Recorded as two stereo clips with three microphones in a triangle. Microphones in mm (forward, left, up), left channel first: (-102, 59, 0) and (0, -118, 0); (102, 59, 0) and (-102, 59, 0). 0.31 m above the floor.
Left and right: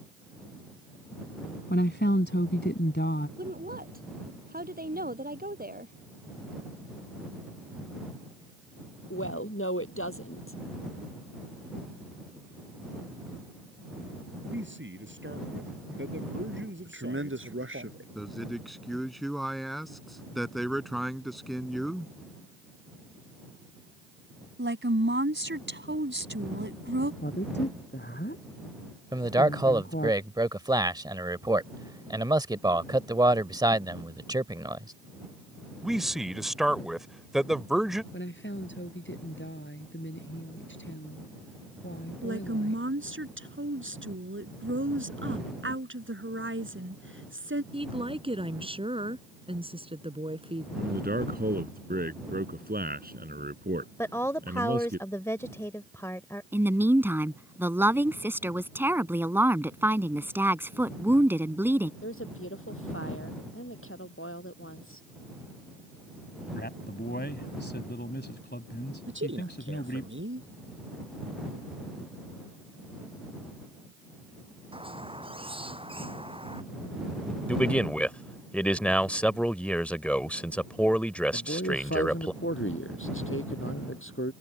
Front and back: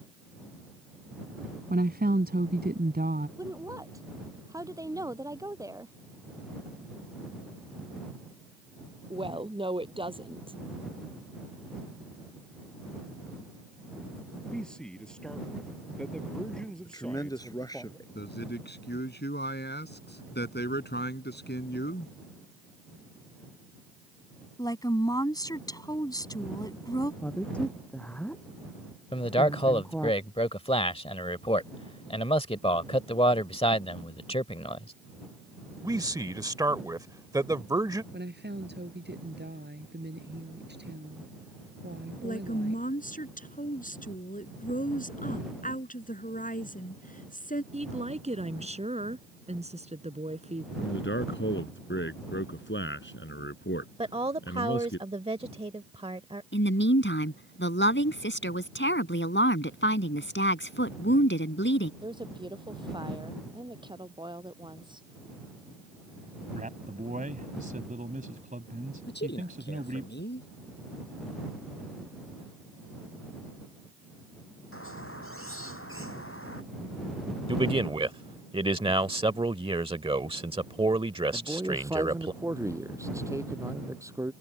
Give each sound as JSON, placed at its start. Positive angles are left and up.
{"t": 1.7, "sound": "a woman speaking", "azimuth_deg": 145}
{"t": 3.4, "sound": "a woman speaking", "azimuth_deg": -105}
{"t": 9.1, "sound": "a woman speaking", "azimuth_deg": 115}
{"t": 14.5, "sound": "a man speaking", "azimuth_deg": -85}
{"t": 16.9, "sound": "a man speaking", "azimuth_deg": -70}
{"t": 18.1, "sound": "a man speaking", "azimuth_deg": 30}
{"t": 24.6, "sound": "a woman speaking", "azimuth_deg": -70}
{"t": 27.2, "sound": "a woman speaking", "azimuth_deg": 85}
{"t": 29.1, "sound": "a man speaking", "azimuth_deg": -15}
{"t": 35.8, "sound": "a man speaking", "azimuth_deg": -145}
{"t": 38.1, "sound": "a woman speaking", "azimuth_deg": 145}
{"t": 42.2, "sound": "a woman speaking", "azimuth_deg": -45}
{"t": 47.7, "sound": "a woman speaking", "azimuth_deg": -125}
{"t": 50.8, "sound": "a man speaking", "azimuth_deg": -20}
{"t": 54.0, "sound": "a woman speaking", "azimuth_deg": 180}
{"t": 56.5, "sound": "a woman speaking", "azimuth_deg": 20}
{"t": 62.0, "sound": "a woman speaking", "azimuth_deg": 110}
{"t": 66.5, "sound": "a man speaking", "azimuth_deg": 140}
{"t": 69.1, "sound": "a man speaking", "azimuth_deg": -35}
{"t": 74.7, "sound": "a squeak", "azimuth_deg": 5}
{"t": 77.5, "sound": "a man speaking", "azimuth_deg": -165}
{"t": 81.3, "sound": "a man speaking", "azimuth_deg": 105}